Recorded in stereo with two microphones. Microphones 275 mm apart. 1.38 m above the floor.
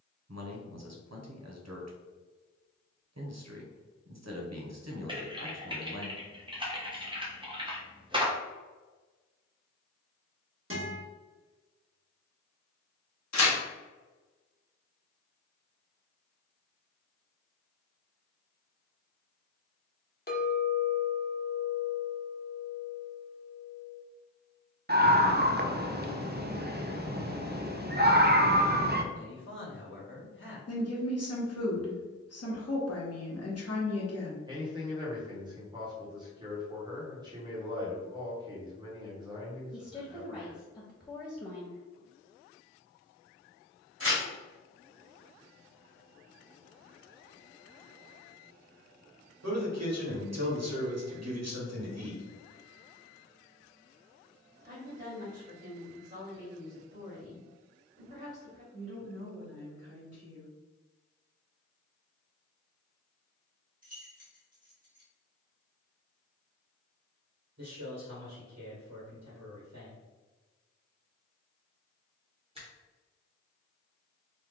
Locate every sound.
0.3 s a man speaking: 65° right (ahead or behind), 0.7 m
5.1 s typing on a keyboard: 20° right (ahead or behind), 0.7 m
10.7 s a guitar: 50° right (ahead or behind), 1.3 m
13.3 s tearing paper: 80° left, 0.7 m
20.3 s a clink: 35° left (ahead or behind), 0.6 m
24.9 s a scream: 35° right (ahead or behind), 0.5 m
29.1 s a man speaking: 45° left (ahead or behind), 1.2 m
30.7 s a woman speaking: 60° left (ahead or behind), 1.0 m
34.5 s a man speaking: 15° right (ahead or behind), 1.1 m
39.7 s a woman speaking: 15° left (ahead or behind), 0.5 m
44.0 s tearing paper: 50° right (ahead or behind), 1.7 m
49.4 s a man speaking: 65° right (ahead or behind), 1.3 m
54.6 s a woman speaking: 30° right (ahead or behind), 1.5 m
58.7 s a woman speaking: 40° right (ahead or behind), 1.8 m
63.8 s keys jangling: 30° right (ahead or behind), 1.6 m
67.6 s a man speaking: 65° right (ahead or behind), 1.4 m
72.5 s a finger snap: 20° right (ahead or behind), 1.2 m